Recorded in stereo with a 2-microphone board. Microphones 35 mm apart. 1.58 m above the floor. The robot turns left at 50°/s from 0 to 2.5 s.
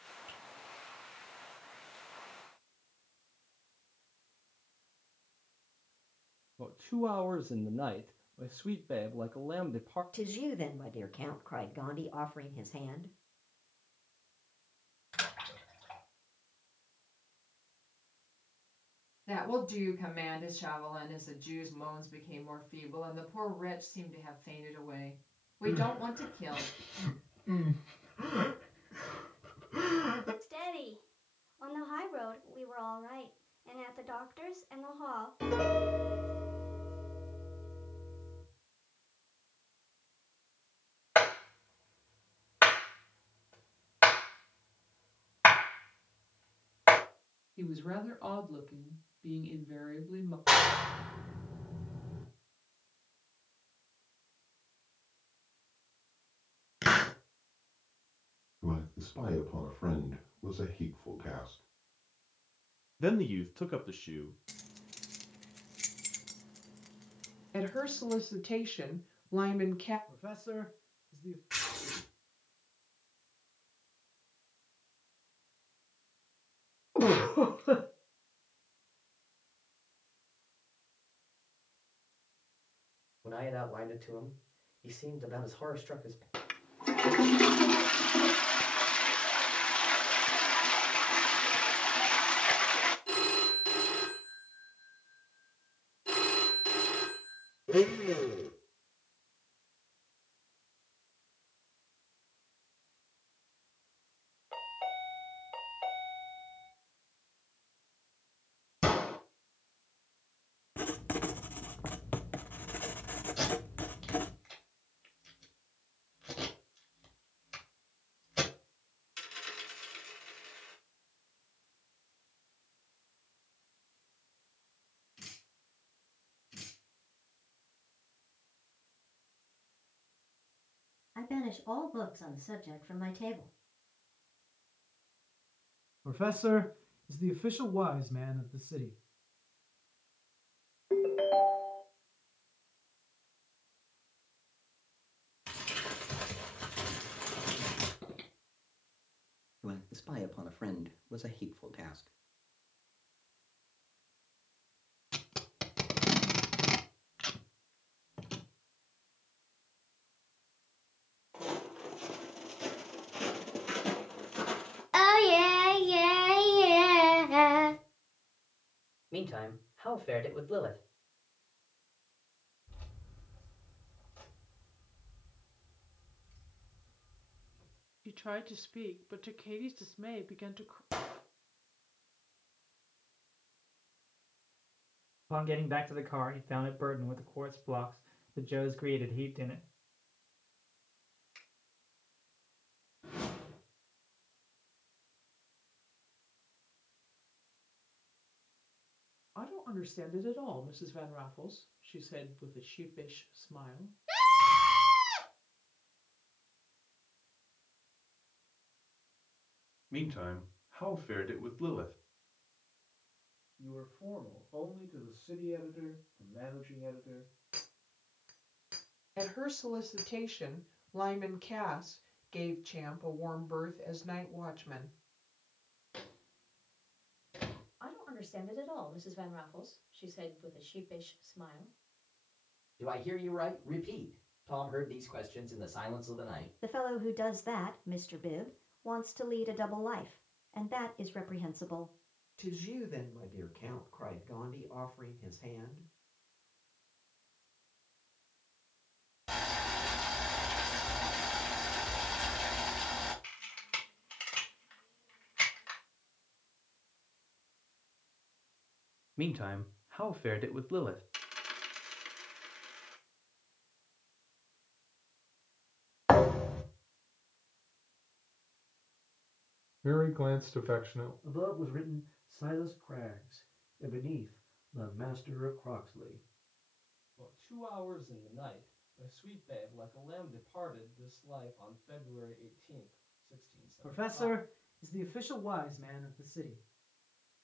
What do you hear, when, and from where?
0.3 s a finger snap: 65° right (ahead or behind), 4.5 m; by 0.4 s 70° right (ahead or behind), 4.5 m
6.6 s a man speaking: 60° right (ahead or behind), 0.5 m
10.1 s a woman speaking: 50° left (ahead or behind), 1.4 m
15.1 s a splash: 25° left (ahead or behind), 5.5 m
19.3 s a woman speaking: 60° left (ahead or behind), 3 m
25.6 s crying: centre (ahead or behind), 4.5 m
30.4 s a woman speaking: centre (ahead or behind), 2 m
35.4 s a piano: 10° left (ahead or behind), 4 m
41.1 s a clap: 65° left (ahead or behind), 2.5 m
47.6 s a woman speaking: 20° left (ahead or behind), 3 m
50.5 s a clap: 10° right (ahead or behind), 1.7 m
56.8 s a hiss: centre (ahead or behind), 0.6 m
58.6 s a man speaking: 15° left (ahead or behind), 2.5 m
63.0 s a man speaking: 10° left (ahead or behind), 0.6 m
64.5 s keys jangling: 5° left (ahead or behind), 0.6 m
67.5 s a woman speaking: 35° left (ahead or behind), 1.5 m
70.1 s a man speaking: 10° left (ahead or behind), 1.2 m
71.5 s tearing paper: centre (ahead or behind), 1.9 m
77.0 s a giggle: 65° left (ahead or behind), 2.5 m
83.2 s a man speaking: 15° left (ahead or behind), 5.5 m
86.3 s a toilet flushing: 35° left (ahead or behind), 0.6 m
93.1 s a phone ringing: 30° left (ahead or behind), 2.0 m
97.7 s a blender: 35° left (ahead or behind), 1.0 m
104.5 s a chime: 15° left (ahead or behind), 1.7 m
108.8 s a gunshot: 25° left (ahead or behind), 2.5 m
110.8 s writing: 65° left (ahead or behind), 0.5 m
113.4 s tape being pulled: 5° left (ahead or behind), 3.5 m
119.2 s a dropped coin: 20° left (ahead or behind), 3.5 m
125.2 s dripping: 5° left (ahead or behind), 5.5 m
131.2 s a woman speaking: 55° left (ahead or behind), 3.5 m
136.1 s a man speaking: 50° right (ahead or behind), 1.5 m
140.9 s a ringtone: 35° left (ahead or behind), 1.2 m
145.5 s crumpling: 30° left (ahead or behind), 3 m
148.0 s breathing: 40° left (ahead or behind), 4.5 m
149.6 s a man speaking: 10° right (ahead or behind), 1.4 m
155.1 s tape being pulled: 15° left (ahead or behind), 0.7 m
161.3 s footsteps: 20° right (ahead or behind), 1.7 m; by 164.8 s 25° left (ahead or behind), 1.9 m
164.9 s singing: 10° right (ahead or behind), 1.1 m
169.1 s a man speaking: 20° left (ahead or behind), 5 m
172.7 s keys jangling: 60° left (ahead or behind), 3 m
178.1 s a woman speaking: 30° right (ahead or behind), 0.8 m
180.9 s a gunshot: 15° right (ahead or behind), 1.2 m
185.3 s a man speaking: 60° right (ahead or behind), 0.9 m
191.3 s a finger snap: 20° left (ahead or behind), 5 m
193.0 s a whoosh: 30° left (ahead or behind), 4 m
199.3 s a woman speaking: 40° left (ahead or behind), 1.9 m
204.1 s a scream: 10° right (ahead or behind), 1.3 m
209.9 s a man speaking: 15° left (ahead or behind), 2.5 m
213.6 s a man speaking: 25° left (ahead or behind), 2.5 m
217.5 s a clink: 45° right (ahead or behind), 1.1 m
219.2 s a woman speaking: centre (ahead or behind), 2.5 m
225.9 s a microwave: 35° left (ahead or behind), 1.0 m
227.8 s a woman speaking: 10° left (ahead or behind), 3.5 m
232.8 s a man speaking: 15° left (ahead or behind), 5 m
236.6 s a woman speaking: 60° left (ahead or behind), 1.3 m
242.4 s a woman speaking: 85° left, 2.5 m
249.3 s boiling: 5° left (ahead or behind), 3.5 m
253.2 s a camera shutter: 35° left (ahead or behind), 3 m
259.2 s a man speaking: 45° right (ahead or behind), 0.9 m
261.1 s a dropped coin: 15° right (ahead or behind), 1.2 m
266.1 s a thud: 20° left (ahead or behind), 1.1 m
269.8 s a man speaking: 40° right (ahead or behind), 0.9 m
271.2 s a man speaking: 5° left (ahead or behind), 5 m
277.2 s a man speaking: 40° left (ahead or behind), 5 m
283.8 s a man speaking: 75° left (ahead or behind), 2.0 m